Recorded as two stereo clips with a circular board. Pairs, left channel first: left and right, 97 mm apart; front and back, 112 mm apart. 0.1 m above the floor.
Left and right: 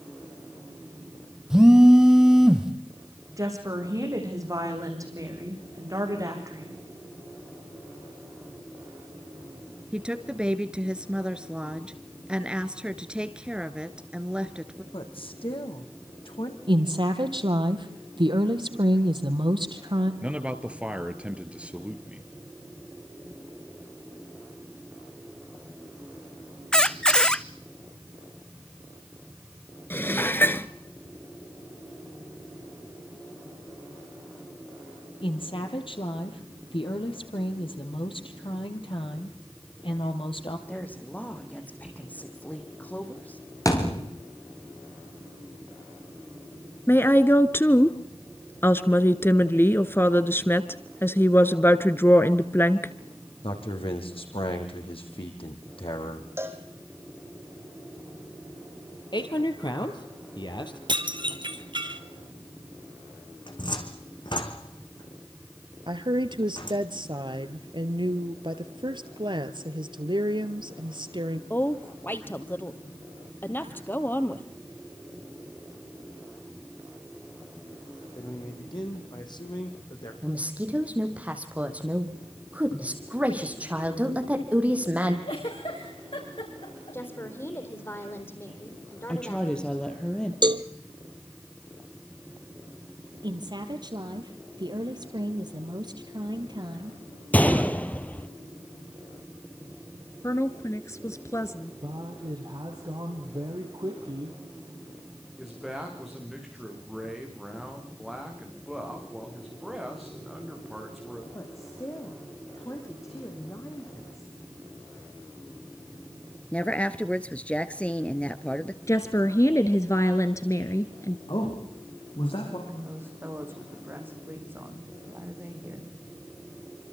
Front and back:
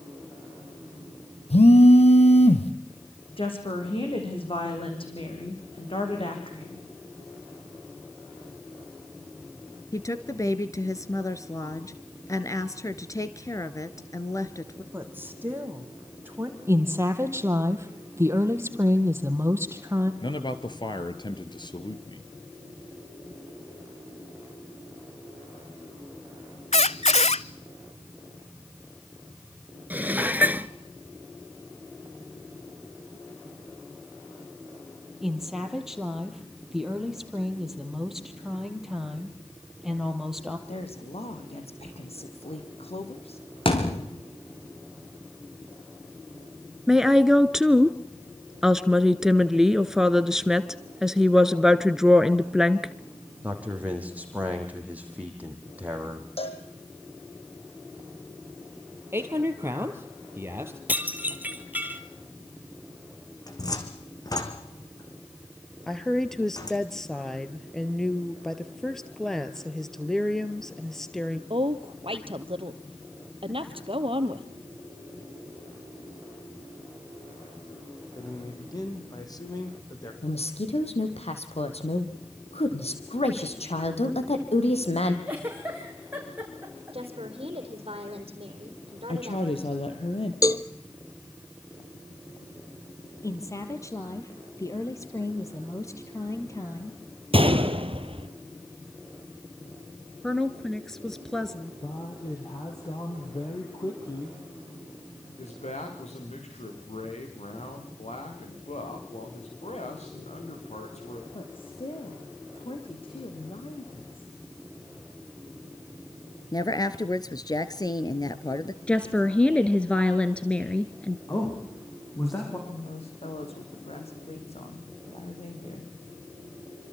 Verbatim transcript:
Jesper handed his violin to Mary and darted after him. He took the baby to his mother's lodge and asked her to take care of it and left it with. But still, in savage life, the early spring is the most trying. None about the fire attempted to salute me. In savage life, the early spring is the most trying time, and almost all there's a law against picking fleet clovers. May I go too? Asked Marie timidly of Father de Smet as he was about to draw in the plank. Doctor Vince sprang to his feet in terror. Eight hundred crowns? He asked. I hurried to his bedside and knew by the first glance that his deliriums and his staring. Oh, quite a little. Enough to go on with. Then we begin by assuming that there are no mosquitoes, no passports, no. Goodness gracious, child, don't let that odious man. Jesper handed his violin to Mary and darted I tried as I let her in. In savage life, the early spring is the most trying time. Colonel Quinix was pleasant. But it has gone very quickly. His back was a mixture of gray, brown, black, and buff, while his breasts and underparts were... But still, twenty-two and nineties. Never afterwards was Jack seen in that part of the... Jesper handed his violin to Mary and... Oh, was that one of those fellows with the brass plates on? Why are they here?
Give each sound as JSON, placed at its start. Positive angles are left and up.
{"t": 1.5, "sound": "a phone buzzing", "azimuth_deg": -5, "distance_m": 2.5}
{"t": 3.4, "sound": "a woman speaking", "azimuth_deg": -35, "distance_m": 7.0}
{"t": 9.9, "sound": "a woman speaking", "azimuth_deg": -20, "distance_m": 1.7}
{"t": 14.9, "sound": "a woman speaking", "azimuth_deg": 110, "distance_m": 4.0}
{"t": 16.7, "sound": "a woman speaking", "azimuth_deg": -115, "distance_m": 3.0}
{"t": 20.2, "sound": "a man speaking", "azimuth_deg": -15, "distance_m": 2.0}
{"t": 26.7, "sound": "a squeak", "azimuth_deg": 10, "distance_m": 0.7}
{"t": 29.9, "sound": "dishes clattering", "azimuth_deg": 125, "distance_m": 0.9}
{"t": 35.2, "sound": "a woman speaking", "azimuth_deg": 95, "distance_m": 3.5}
{"t": 40.7, "sound": "a woman speaking", "azimuth_deg": 20, "distance_m": 4.5}
{"t": 43.6, "sound": "a thud", "azimuth_deg": 35, "distance_m": 5.0}
{"t": 46.9, "sound": "a woman speaking", "azimuth_deg": 100, "distance_m": 1.1}
{"t": 53.4, "sound": "a man speaking", "azimuth_deg": 105, "distance_m": 4.5}
{"t": 56.4, "sound": "a cowbell", "azimuth_deg": -25, "distance_m": 3.0}
{"t": 59.1, "sound": "a man speaking", "azimuth_deg": 115, "distance_m": 3.0}
{"t": 60.9, "sound": "dishes clattering", "azimuth_deg": -110, "distance_m": 1.9}
{"t": 63.5, "sound": "a cupboard door", "azimuth_deg": 55, "distance_m": 2.5}
{"t": 65.9, "sound": "a woman speaking", "azimuth_deg": -85, "distance_m": 1.7}
{"t": 71.5, "sound": "a woman speaking", "azimuth_deg": 155, "distance_m": 2.5}
{"t": 78.2, "sound": "a man speaking", "azimuth_deg": 50, "distance_m": 4.0}
{"t": 80.2, "sound": "a woman speaking", "azimuth_deg": -15, "distance_m": 4.0}
{"t": 85.2, "sound": "a giggle", "azimuth_deg": 105, "distance_m": 6.5}
{"t": 86.9, "sound": "a woman speaking", "azimuth_deg": 150, "distance_m": 4.0}
{"t": 89.1, "sound": "a woman speaking", "azimuth_deg": 10, "distance_m": 3.0}
{"t": 90.4, "sound": "a cowbell", "azimuth_deg": -55, "distance_m": 1.1}
{"t": 93.2, "sound": "a woman speaking", "azimuth_deg": -60, "distance_m": 3.0}
{"t": 97.3, "sound": "a gunshot", "azimuth_deg": 160, "distance_m": 1.3}
{"t": 100.2, "sound": "a woman speaking", "azimuth_deg": 80, "distance_m": 1.6}
{"t": 101.8, "sound": "a man speaking", "azimuth_deg": -50, "distance_m": 3.5}
{"t": 105.4, "sound": "a man speaking", "azimuth_deg": 0, "distance_m": 8.0}
{"t": 111.3, "sound": "a woman speaking", "azimuth_deg": 35, "distance_m": 4.5}
{"t": 116.5, "sound": "a woman speaking", "azimuth_deg": 20, "distance_m": 1.5}
{"t": 118.9, "sound": "a woman speaking", "azimuth_deg": 70, "distance_m": 1.3}
{"t": 121.3, "sound": "a man speaking", "azimuth_deg": 60, "distance_m": 6.5}
{"t": 122.7, "sound": "a woman speaking", "azimuth_deg": -20, "distance_m": 5.5}